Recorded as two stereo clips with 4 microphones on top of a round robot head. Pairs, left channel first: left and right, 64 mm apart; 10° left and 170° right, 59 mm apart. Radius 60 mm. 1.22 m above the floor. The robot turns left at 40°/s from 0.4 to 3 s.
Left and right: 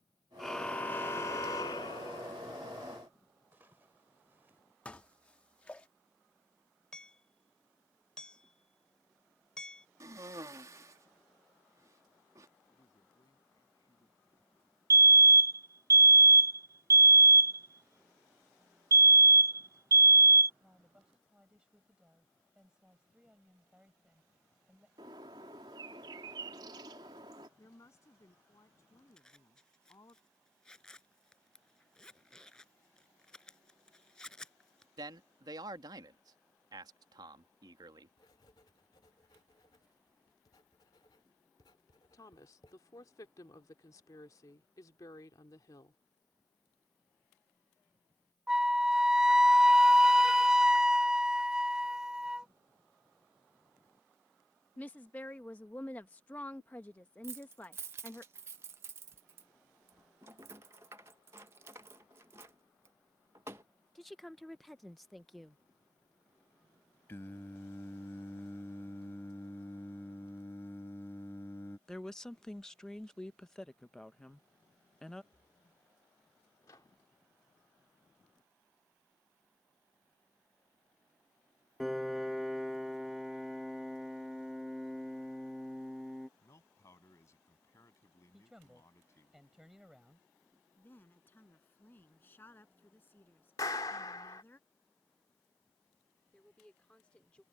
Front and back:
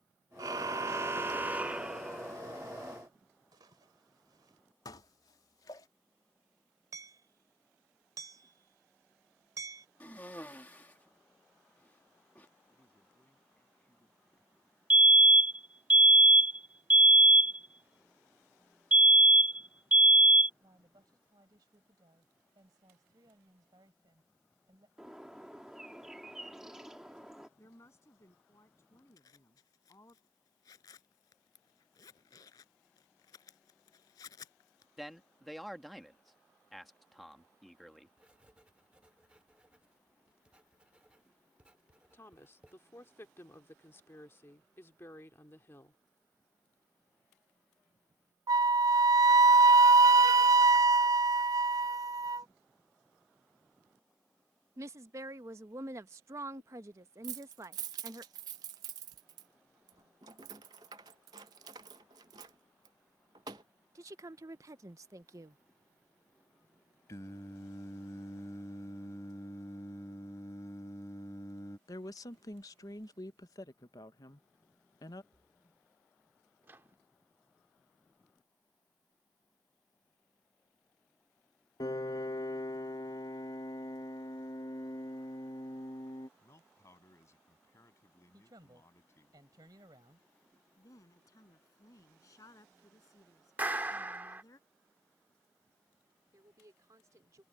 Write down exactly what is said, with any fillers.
There must have been quite twenty of them. All of Then they are diamonds? Asked Tom eagerly. Thomas, the fourth victim of the conspiracy, is buried on the hill. Missus Berry was a woman of strong prejudice and dislike, and her... Did she come to repentance, think you? There was something strangely pathetic about him, and I... and turning around. Then a tongue of flame shot up through the cedars. And another. There will be a constant joy.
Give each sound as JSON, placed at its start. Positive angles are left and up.
{"t": 0.4, "sound": "a car horn", "azimuth_deg": 180}
{"t": 3.5, "sound": "a splash", "azimuth_deg": -155}
{"t": 4.8, "sound": "dishes clattering", "azimuth_deg": 20}
{"t": 6.9, "sound": "hammering", "azimuth_deg": 170}
{"t": 10.0, "sound": "a cough", "azimuth_deg": -55}
{"t": 12.7, "sound": "a man speaking", "azimuth_deg": 70}
{"t": 14.9, "sound": "a fire alarm", "azimuth_deg": -100}
{"t": 20.6, "sound": "a woman speaking", "azimuth_deg": -170}
{"t": 25.0, "sound": "a bird", "azimuth_deg": -85}
{"t": 27.6, "sound": "a woman speaking", "azimuth_deg": 50}
{"t": 29.2, "sound": "a zipper", "azimuth_deg": 10}
{"t": 35.0, "sound": "a man speaking", "azimuth_deg": -75}
{"t": 38.2, "sound": "writing", "azimuth_deg": 120}
{"t": 42.1, "sound": "a woman speaking", "azimuth_deg": 60}
{"t": 48.5, "sound": "a flute", "azimuth_deg": -170}
{"t": 54.8, "sound": "a woman speaking", "azimuth_deg": 160}
{"t": 57.2, "sound": "keys jangling", "azimuth_deg": -150}
{"t": 64.0, "sound": "a woman speaking", "azimuth_deg": 180}
{"t": 67.1, "sound": "singing", "azimuth_deg": 40}
{"t": 71.9, "sound": "a woman speaking", "azimuth_deg": 10}
{"t": 75.3, "sound": "a splash", "azimuth_deg": 65}
{"t": 76.6, "sound": "a microwave", "azimuth_deg": 140}
{"t": 81.8, "sound": "a piano", "azimuth_deg": 0}
{"t": 86.4, "sound": "a man speaking", "azimuth_deg": 50}
{"t": 88.3, "sound": "a man speaking", "azimuth_deg": -175}
{"t": 90.8, "sound": "a woman speaking", "azimuth_deg": 35}
{"t": 93.6, "sound": "a clap", "azimuth_deg": 135}
{"t": 96.3, "sound": "a woman speaking", "azimuth_deg": 165}